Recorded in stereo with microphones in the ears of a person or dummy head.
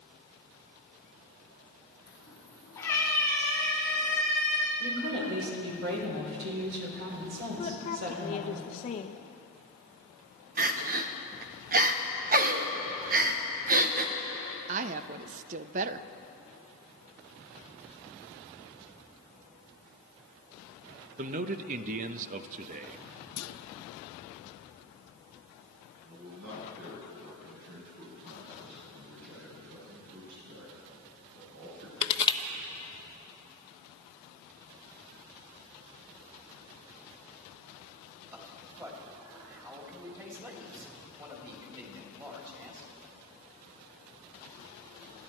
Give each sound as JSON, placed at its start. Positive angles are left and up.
{"t": 2.1, "sound": "a cat meowing", "side_deg": 25, "distance_m": 3.5}
{"t": 4.8, "sound": "a woman speaking", "side_deg": -60, "distance_m": 4.0}
{"t": 7.6, "sound": "a woman speaking", "side_deg": 35, "distance_m": 0.9}
{"t": 10.6, "sound": "crying", "side_deg": -40, "distance_m": 0.9}
{"t": 14.7, "sound": "a woman speaking", "side_deg": -35, "distance_m": 0.5}
{"t": 21.2, "sound": "a man speaking", "side_deg": -40, "distance_m": 0.7}
{"t": 23.4, "sound": "a clunk", "side_deg": 85, "distance_m": 0.7}
{"t": 26.0, "sound": "a man speaking", "side_deg": -70, "distance_m": 7.5}
{"t": 32.0, "sound": "crushing", "side_deg": 25, "distance_m": 0.8}
{"t": 38.3, "sound": "a man speaking", "side_deg": -15, "distance_m": 3.0}